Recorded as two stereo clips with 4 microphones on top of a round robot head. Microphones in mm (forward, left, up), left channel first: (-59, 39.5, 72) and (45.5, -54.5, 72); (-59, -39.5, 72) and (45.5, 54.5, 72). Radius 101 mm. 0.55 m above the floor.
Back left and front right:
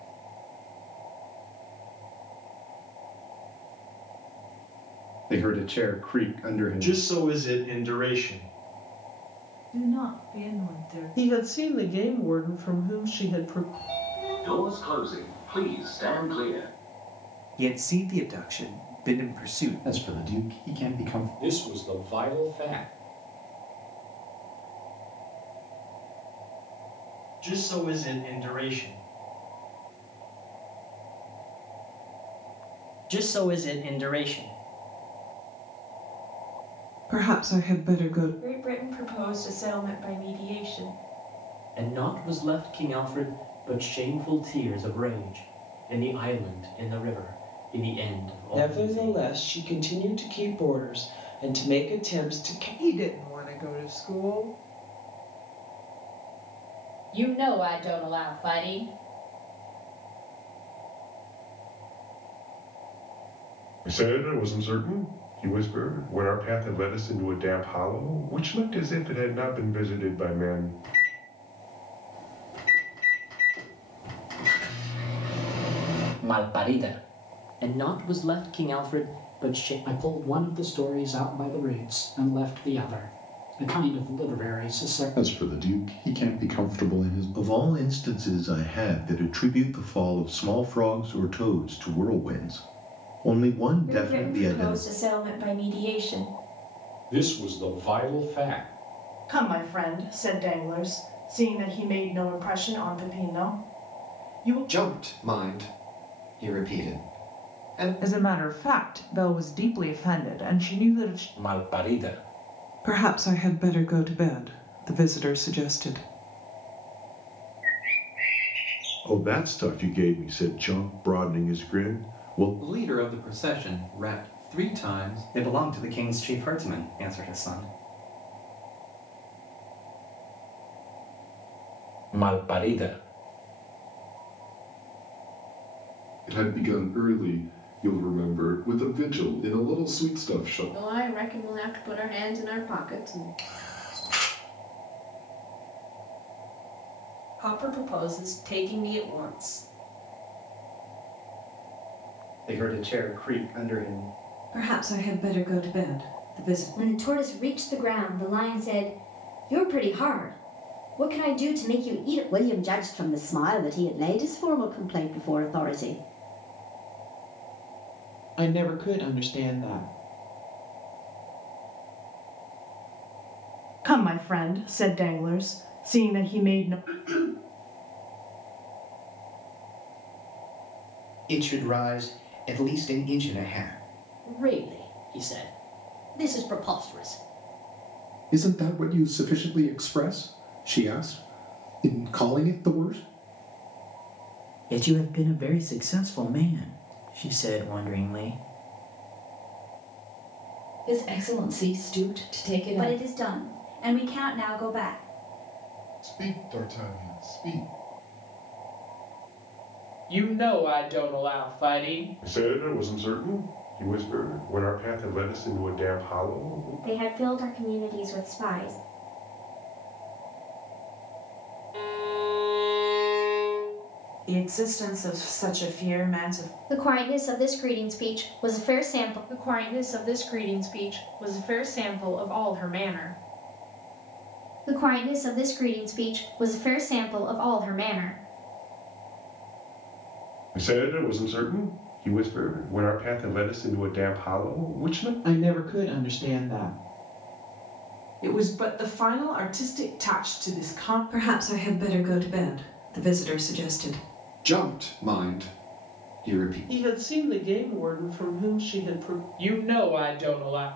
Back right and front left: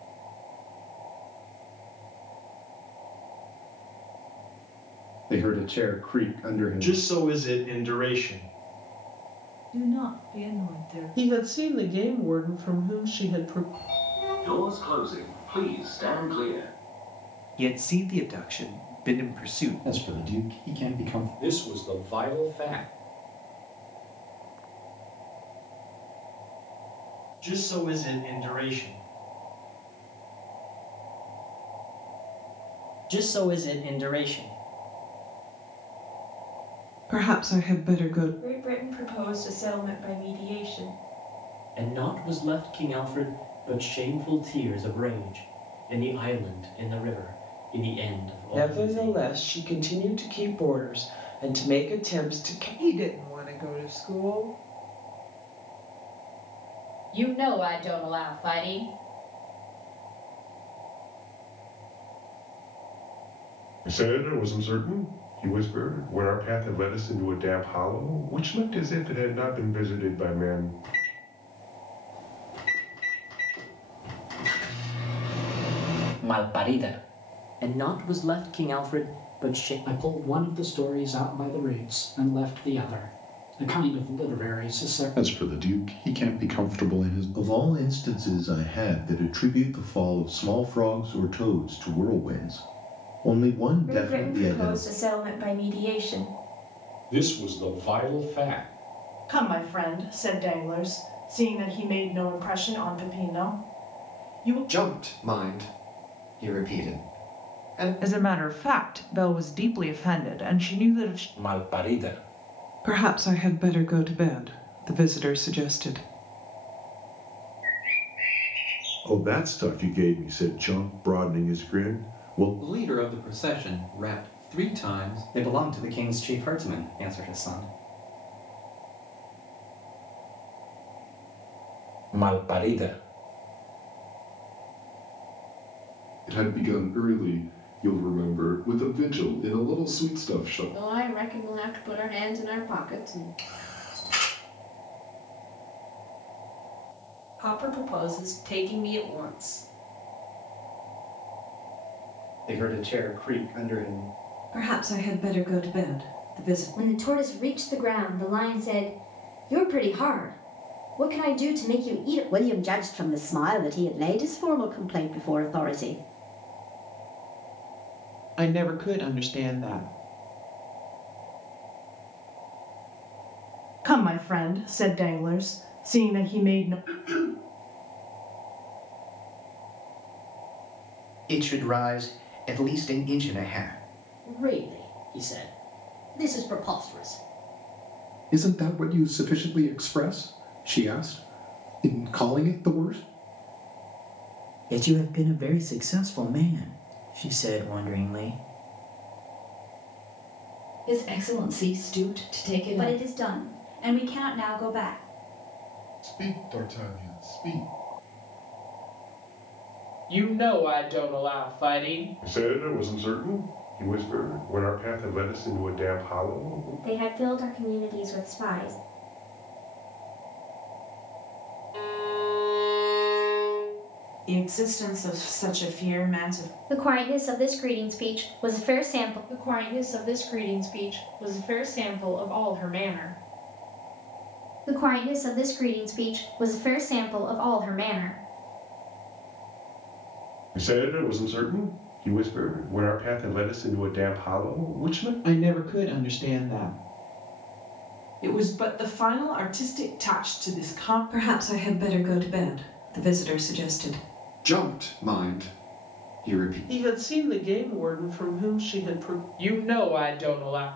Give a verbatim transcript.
They heard a chair creak under him. Just so is it in duration. Do not be annoyed, dear. He had seen the game warden from whom she had... Pre- Doors closing. Please stand clear. He had seen the abduction, been in pursuit. As for the Duke, he can't be comfortable. This was the vital fact. Just so is it in duration. Just so is it in duration. Perhaps I had better go. Great Britain proposed a settlement by mediation. And naught was left King Alfred but shameful tears of rage, in the island, in the river, in the end of all. Nevertheless, she continued to keep orders and to make attempts to... Ca- he didn't want to go to school. You know I don't allow fighting. I said I wasn't certain, he whispered, when our path had led us into a damp hollow, which looked as if it had not been visited by men. Malparida. And naught was left King Alfred but shame. I pulled one of the stories out by the roots and left the other. A kind of literary society. As for the Duke, he can't be comfortable in his... Of all instances I had that attribute the fall of small frogs or toads to whirlwinds, only one Great definitely identified... proposed a settlement by mediation. This was the vital fact. Come, my friend, said Danglars, seeing that he made no impression on Peppino. You will... Jumped, mind, he repeated. And as a matter of fact, Belle was deeply offended, and she knew that if she... Malparida. Perhaps I had better go to bed, the visitor suggested. Oh, that stuff you gave me, said Chunk, broadening his grin. Well, the leader of the procession rapped three times. They belong to the king's chief herdsman, answered his son. Malparida. It had begun early, you'll remember, with a vigil in a little sweet stuff shop. Well, I reckon we'll have to put our hands in our pockets and... Hopper proposes taking me at once. They heard a chair creak under him. Perhaps I had better go to bed. The visit. When the tortoise reached the ground, the lion said, "You're pretty hard. What can I do to make you eat it?" William judged from the smile that he had laid his formal complaint before authority. I never could understand that. Come, my friend, said Danglars, seeing that he made no... It should rise at least an inch and a half. Really, he said. This is preposterous. Isn't that what you sufficiently express, she asked, in calling it the worst? Yet you have been a very successful man, she said wonderingly. His Excellency stooped to take it But up. It is done, and we cannot now go back. Speak, D'Artagnan, speak. You know I don't allow fighting. I said I wasn't certain, he whispered, when our path had led us into a damp hollow. They had filled our communities with spies. The existence of such a fear meant of... The quietness of this greeting speech was a fair sample. The quietness of this greeting speech was a fair sample of all her manner. The quietness of this greeting speech was a fair sample of all her manner. I said I wasn't certain, he whispered, when our path had led us into a damp hollow, which looked... I never could understand that. It was but the final artistic touch to this con... Perhaps I had better go to bed, the visitor suggested. Jumped, mind, he repeated. He had seen the game warden from whom she had... Pro- you know I don't allow...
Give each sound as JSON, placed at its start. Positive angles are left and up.
{"t": 5.3, "sound": "a man speaking", "azimuth_deg": -125, "distance_m": 0.8}
{"t": 6.8, "sound": "a man speaking", "azimuth_deg": -60, "distance_m": 1.3}
{"t": 9.7, "sound": "a woman speaking", "azimuth_deg": 15, "distance_m": 1.2}
{"t": 11.2, "sound": "a woman speaking", "azimuth_deg": 80, "distance_m": 0.7}
{"t": 13.7, "sound": "a sliding door", "azimuth_deg": -140, "distance_m": 1.3}
{"t": 17.6, "sound": "a man speaking", "azimuth_deg": -65, "distance_m": 0.6}
{"t": 19.9, "sound": "a man speaking", "azimuth_deg": 25, "distance_m": 0.9}
{"t": 21.4, "sound": "a man speaking", "azimuth_deg": -60, "distance_m": 1.1}
{"t": 27.4, "sound": "a man speaking", "azimuth_deg": -125, "distance_m": 2.0}
{"t": 33.1, "sound": "a man speaking", "azimuth_deg": -145, "distance_m": 0.7}
{"t": 37.1, "sound": "a woman speaking", "azimuth_deg": -30, "distance_m": 0.7}
{"t": 38.4, "sound": "a woman speaking", "azimuth_deg": -135, "distance_m": 1.6}
{"t": 41.8, "sound": "a man speaking", "azimuth_deg": -115, "distance_m": 1.8}
{"t": 48.5, "sound": "a woman speaking", "azimuth_deg": 150, "distance_m": 0.9}
{"t": 52.8, "sound": "a woman speaking", "azimuth_deg": 95, "distance_m": 0.8}
{"t": 57.1, "sound": "a woman speaking", "azimuth_deg": -90, "distance_m": 1.8}
{"t": 63.9, "sound": "a man speaking", "azimuth_deg": -125, "distance_m": 1.6}
{"t": 70.8, "sound": "a microwave", "azimuth_deg": -95, "distance_m": 1.5}
{"t": 76.2, "sound": "a man speaking", "azimuth_deg": -60, "distance_m": 0.8}
{"t": 77.6, "sound": "a man speaking", "azimuth_deg": 170, "distance_m": 0.7}
{"t": 79.8, "sound": "a man speaking", "azimuth_deg": -165, "distance_m": 1.6}
{"t": 85.2, "sound": "a man speaking", "azimuth_deg": 130, "distance_m": 0.7}
{"t": 87.3, "sound": "a man speaking", "azimuth_deg": -140, "distance_m": 0.7}
{"t": 93.9, "sound": "a woman speaking", "azimuth_deg": -65, "distance_m": 1.5}
{"t": 97.1, "sound": "a man speaking", "azimuth_deg": -125, "distance_m": 2.0}
{"t": 99.3, "sound": "a woman speaking", "azimuth_deg": -90, "distance_m": 2.0}
{"t": 104.7, "sound": "a man speaking", "azimuth_deg": -70, "distance_m": 1.6}
{"t": 108.0, "sound": "a woman speaking", "azimuth_deg": 135, "distance_m": 0.6}
{"t": 111.4, "sound": "a man speaking", "azimuth_deg": 175, "distance_m": 0.8}
{"t": 112.8, "sound": "a woman speaking", "azimuth_deg": 105, "distance_m": 0.6}
{"t": 117.6, "sound": "a bird", "azimuth_deg": -135, "distance_m": 0.9}
{"t": 119.0, "sound": "a man speaking", "azimuth_deg": 80, "distance_m": 0.6}
{"t": 122.6, "sound": "a man speaking", "azimuth_deg": -90, "distance_m": 1.2}
{"t": 125.3, "sound": "a man speaking", "azimuth_deg": -165, "distance_m": 0.8}
{"t": 132.1, "sound": "a man speaking", "azimuth_deg": 75, "distance_m": 0.7}
{"t": 136.3, "sound": "a man speaking", "azimuth_deg": -90, "distance_m": 1.3}
{"t": 140.7, "sound": "a woman speaking", "azimuth_deg": -140, "distance_m": 2.0}
{"t": 143.4, "sound": "a camera shutter", "azimuth_deg": -135, "distance_m": 1.1}
{"t": 147.4, "sound": "a woman speaking", "azimuth_deg": -100, "distance_m": 2.0}
{"t": 152.5, "sound": "a man speaking", "azimuth_deg": -125, "distance_m": 1.7}
{"t": 154.5, "sound": "a woman speaking", "azimuth_deg": -70, "distance_m": 1.2}
{"t": 156.8, "sound": "a woman speaking", "azimuth_deg": 175, "distance_m": 1.0}
{"t": 162.3, "sound": "a woman speaking", "azimuth_deg": 135, "distance_m": 0.6}
{"t": 168.4, "sound": "a woman speaking", "azimuth_deg": 125, "distance_m": 0.7}
{"t": 173.8, "sound": "a woman speaking", "azimuth_deg": 5, "distance_m": 0.8}
{"t": 176.9, "sound": "throat clearing", "azimuth_deg": -120, "distance_m": 1.6}
{"t": 181.3, "sound": "a man speaking", "azimuth_deg": 140, "distance_m": 0.9}
{"t": 184.3, "sound": "a man speaking", "azimuth_deg": -125, "distance_m": 1.2}
{"t": 188.3, "sound": "a man speaking", "azimuth_deg": -25, "distance_m": 0.7}
{"t": 194.7, "sound": "a man speaking", "azimuth_deg": 85, "distance_m": 0.7}
{"t": 200.9, "sound": "a woman speaking", "azimuth_deg": -130, "distance_m": 1.4}
{"t": 202.8, "sound": "a woman speaking", "azimuth_deg": -105, "distance_m": 1.8}
{"t": 206.0, "sound": "a man speaking", "azimuth_deg": -100, "distance_m": 2.0}
{"t": 210.1, "sound": "a woman speaking", "azimuth_deg": -175, "distance_m": 1.0}
{"t": 212.2, "sound": "a man speaking", "azimuth_deg": 165, "distance_m": 1.2}
{"t": 216.8, "sound": "a woman speaking", "azimuth_deg": -110, "distance_m": 1.2}
{"t": 221.7, "sound": "a violin", "azimuth_deg": -85, "distance_m": 2.0}
{"t": 224.3, "sound": "a woman speaking", "azimuth_deg": -115, "distance_m": 1.9}
{"t": 226.7, "sound": "a woman speaking", "azimuth_deg": 110, "distance_m": 0.8}
{"t": 229.3, "sound": "a woman speaking", "azimuth_deg": -130, "distance_m": 1.8}
{"t": 234.7, "sound": "a woman speaking", "azimuth_deg": -5, "distance_m": 0.9}
{"t": 240.6, "sound": "a man speaking", "azimuth_deg": 30, "distance_m": 1.0}
{"t": 245.2, "sound": "a woman speaking", "azimuth_deg": -105, "distance_m": 1.2}
{"t": 248.2, "sound": "a woman speaking", "azimuth_deg": -95, "distance_m": 1.7}
{"t": 251.1, "sound": "a woman speaking", "azimuth_deg": -120, "distance_m": 1.7}
{"t": 254.4, "sound": "a man speaking", "azimuth_deg": -80, "distance_m": 2.0}
{"t": 256.7, "sound": "a woman speaking", "azimuth_deg": -45, "distance_m": 1.2}
{"t": 259.4, "sound": "a woman speaking", "azimuth_deg": -55, "distance_m": 1.0}